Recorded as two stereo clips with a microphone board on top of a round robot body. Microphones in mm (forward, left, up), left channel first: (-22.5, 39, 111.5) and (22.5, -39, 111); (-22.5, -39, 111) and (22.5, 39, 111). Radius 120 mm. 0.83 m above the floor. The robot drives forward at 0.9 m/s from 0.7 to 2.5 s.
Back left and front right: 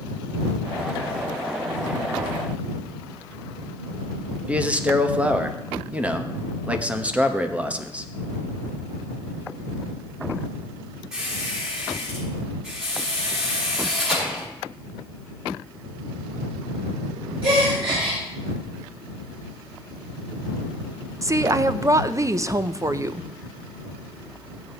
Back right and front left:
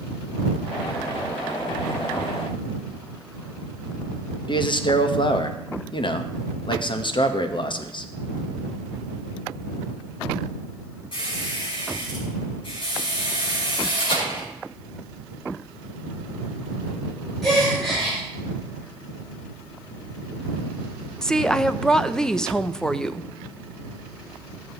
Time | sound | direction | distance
4.5 | a man speaking | 135° right | 1.1 m
11.1 | a squeak | 145° right | 6.5 m
17.4 | a gasp | 35° right | 6.5 m
21.2 | a woman speaking | 40° right | 0.6 m